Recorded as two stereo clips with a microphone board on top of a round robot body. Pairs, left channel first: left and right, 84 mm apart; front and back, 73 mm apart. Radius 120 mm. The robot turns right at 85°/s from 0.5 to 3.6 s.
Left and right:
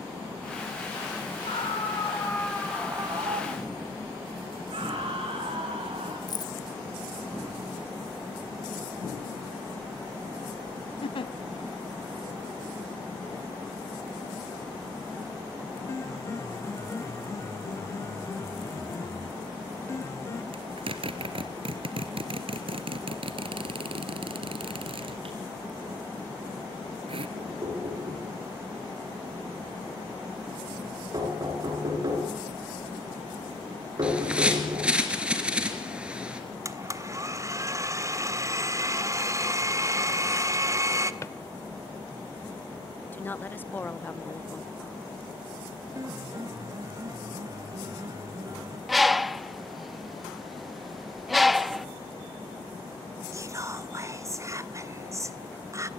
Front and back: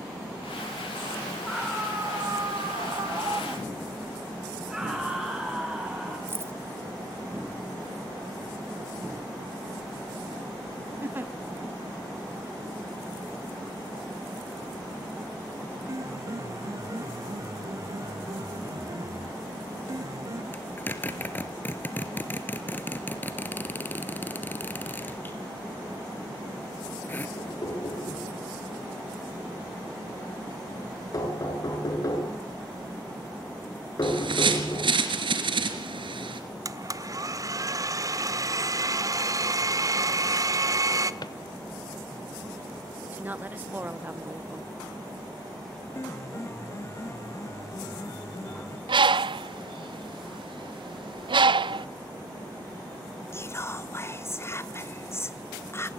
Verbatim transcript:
Not let us spoil how we live. It always happens at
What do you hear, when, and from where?
1.4 s a scream: 80° left, 3.5 m; by 6.2 s 95° right, 3.5 m
6.3 s keys jangling: 125° left, 1.1 m
11.0 s a giggle: 115° left, 1.7 m
15.9 s a piano: 140° left, 1.7 m
20.5 s a zipper: 65° right, 1.9 m
27.4 s knocking: 45° right, 6 m
34.0 s a bird: 170° right, 3.5 m
36.6 s a blender: 140° right, 1.6 m
41.2 s a drawer: 30° left, 1.3 m
43.0 s a woman speaking: 135° left, 0.8 m
45.9 s a piano: 50° right, 0.9 m
48.9 s a bird: straight behind, 0.6 m
53.3 s whispering: 45° right, 1.9 m